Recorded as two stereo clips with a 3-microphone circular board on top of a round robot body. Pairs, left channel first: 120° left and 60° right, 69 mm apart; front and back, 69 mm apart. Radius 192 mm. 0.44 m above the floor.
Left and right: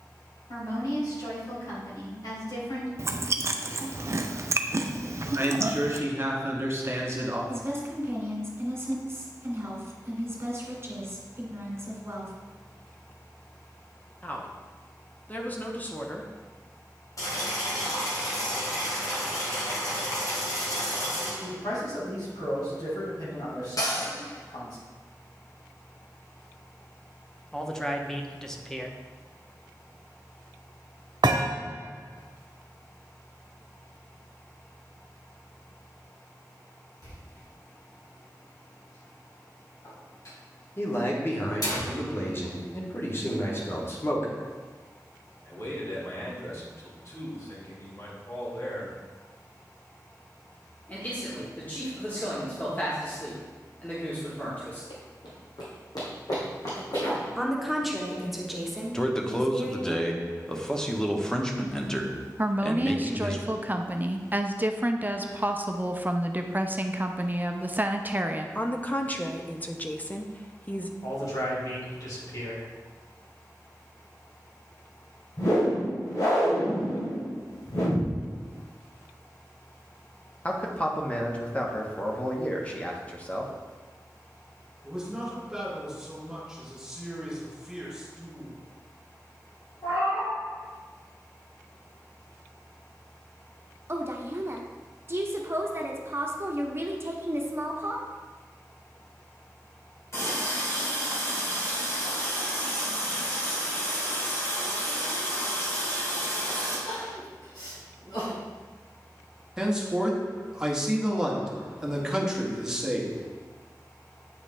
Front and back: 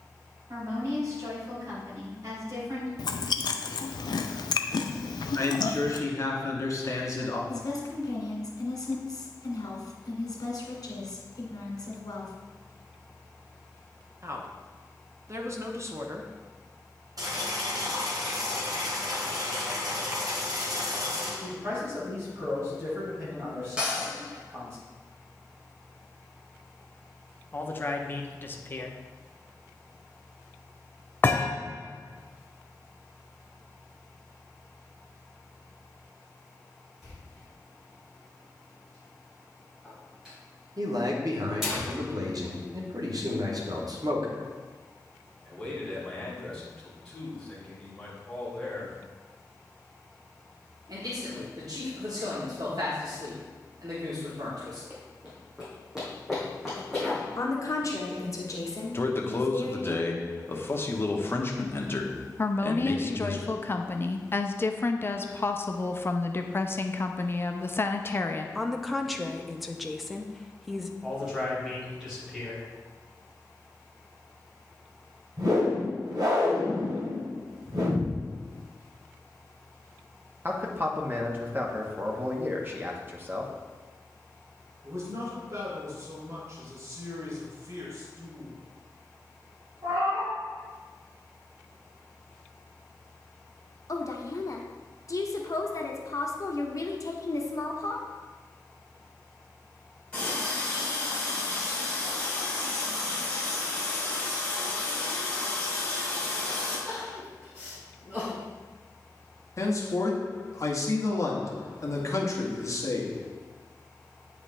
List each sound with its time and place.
0.5 s a woman speaking: 140° left, 3 m
3.0 s chewing: 10° right, 0.5 m
5.3 s a man speaking: 20° right, 2 m
7.5 s a woman speaking: 10° right, 2.5 m
14.2 s a woman speaking: 170° left, 1.1 m
17.2 s boiling: 155° left, 2.0 m
21.4 s a man speaking: 130° left, 3 m
23.8 s a cupboard door: 105° left, 2 m
27.5 s a man speaking: 40° left, 1.1 m
31.2 s a thud: 60° right, 0.9 m
37.0 s a door slam: 95° left, 3 m
40.8 s a man speaking: 170° left, 1.6 m
45.4 s a man speaking: 80° left, 2.5 m
50.9 s a man speaking: 175° right, 1.7 m
54.9 s running footsteps: 120° left, 1.2 m; by 57.2 s 90° left, 4 m
57.4 s a woman speaking: 30° left, 1.3 m
58.9 s a man speaking: 40° left, 1.3 m
62.4 s a woman speaking: 20° right, 0.8 m
68.5 s a woman speaking: 95° left, 0.9 m
71.0 s a man speaking: 95° left, 3.5 m
75.4 s a whoosh: 150° left, 2 m
80.5 s a man speaking: 170° left, 1.3 m
84.8 s a man speaking: 140° right, 2.5 m
89.8 s a cat meowing: 140° left, 1.7 m
93.9 s a woman speaking: 15° right, 1.3 m
100.1 s a running tap: 75° left, 3 m
106.9 s crying: 115° left, 3.5 m
109.6 s a man speaking: 15° left, 1.7 m